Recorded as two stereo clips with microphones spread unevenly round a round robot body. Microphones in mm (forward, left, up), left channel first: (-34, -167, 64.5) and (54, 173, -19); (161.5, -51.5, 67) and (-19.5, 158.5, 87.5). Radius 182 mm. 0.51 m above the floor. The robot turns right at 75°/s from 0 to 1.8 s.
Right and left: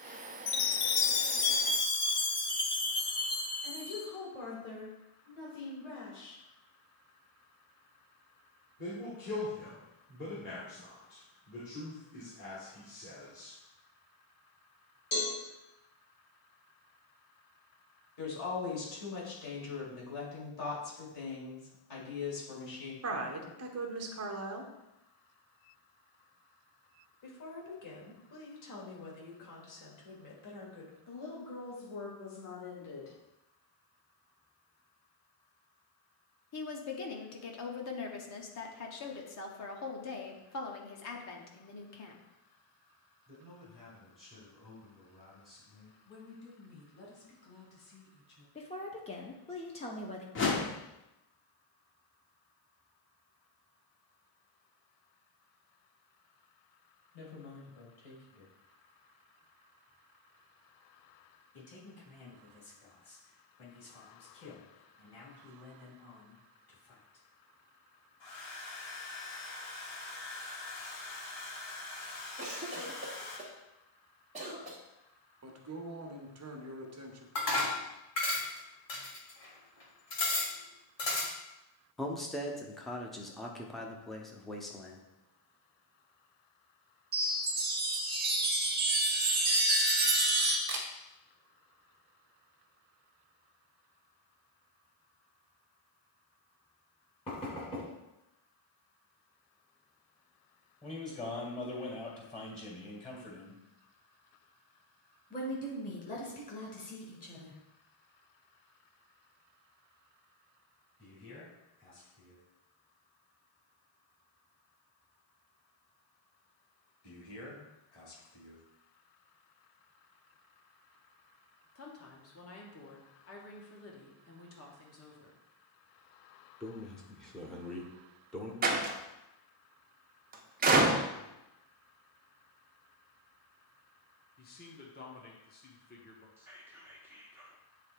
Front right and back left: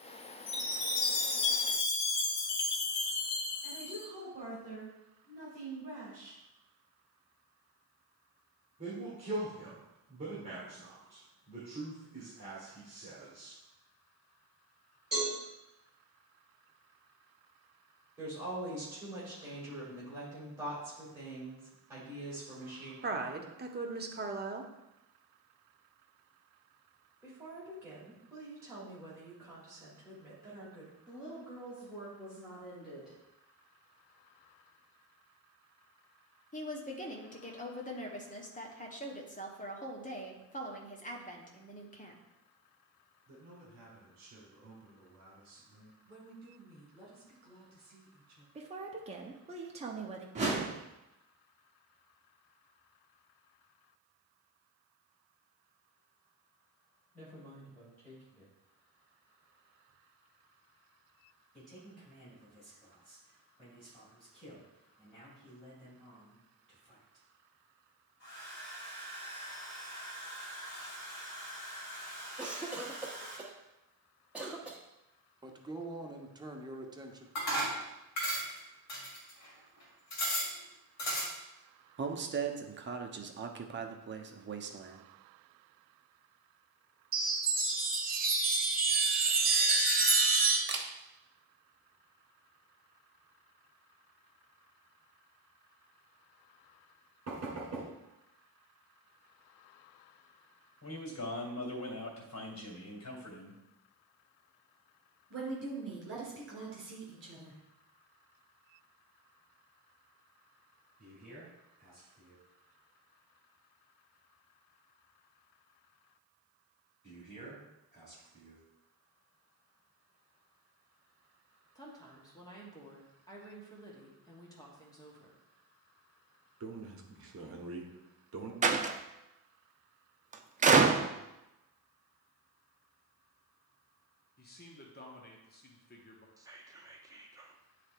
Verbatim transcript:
And I do hope, Arthur, nothing rash. They will kill him, but it matters not. The truth is as he says. There's always too much danger of neglecting thoughts for things, ideas for machine pride, echoed Miss Carlyle. Before I begin, will you tell me whether you condescend to admit that our good... The little girl's work was not ended. He was beginning to get over the nervousness that had showed itself for a whole day following his advent in the new camp. That no inhabitant should open the lattice to me. When we do meet, let us be glad to see each other. Before I begin, will you tell me whether... Never mind about taking it. He had taken command of the Visigoths when his father was killed, and now he led them on to fight. But go on and turn your attention. Homesteads and cottages occupy the place of wasteland. When he was gone, Mother went out to find Jimmy and comfort him. When we do meet, let us be glad to see each other. Do you hear? Ask for you. Do you hear? Ask for you. Sometimes, when I am bored, I ring for Liddy and we talk things over. Don't ask me, Sir Henry. Don't... He seemed to dominate the seed figure books.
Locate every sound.
0.5 s a chime: 125° right, 0.9 m; by 4.1 s 25° right, 0.9 m
3.6 s a woman speaking: 170° right, 2 m
8.8 s a man speaking: 160° right, 1.9 m
15.1 s a cowbell: 140° right, 3 m
18.2 s a woman speaking: 145° right, 3 m
23.0 s a woman speaking: 80° left, 1.0 m
27.2 s a woman speaking: 145° right, 2.0 m
31.1 s a woman speaking: 140° right, 1.5 m
36.5 s a woman speaking: 75° right, 1.0 m
43.3 s a man speaking: 175° left, 1.7 m
46.0 s a woman speaking: 170° right, 2.5 m
48.5 s a woman speaking: 175° left, 0.8 m
50.4 s a whoosh: 165° right, 1.0 m
57.1 s a man speaking: 130° right, 2.5 m
61.5 s a man speaking: 135° right, 3.5 m
68.2 s a hair dryer: 100° right, 2 m
72.4 s a cough: 40° left, 1.2 m
75.4 s a man speaking: 55° left, 1.1 m
77.3 s dishes clattering: 75° right, 1.6 m
82.0 s a man speaking: 145° left, 0.8 m
87.1 s a chime: 85° left, 1.1 m
90.7 s a camera shutter: 90° left, 1.2 m
97.3 s knocking: 175° left, 1.9 m
100.8 s a man speaking: 35° right, 2 m
105.3 s a woman speaking: 175° right, 2.5 m
111.0 s a man speaking: 165° right, 3 m
117.0 s a man speaking: 130° right, 3.5 m
121.8 s a woman speaking: 95° right, 1.3 m
126.6 s a man speaking: 155° left, 1.1 m
128.6 s a door slam: 75° left, 0.6 m
134.4 s a man speaking: 35° right, 1.1 m
136.4 s whispering: 60° left, 1.1 m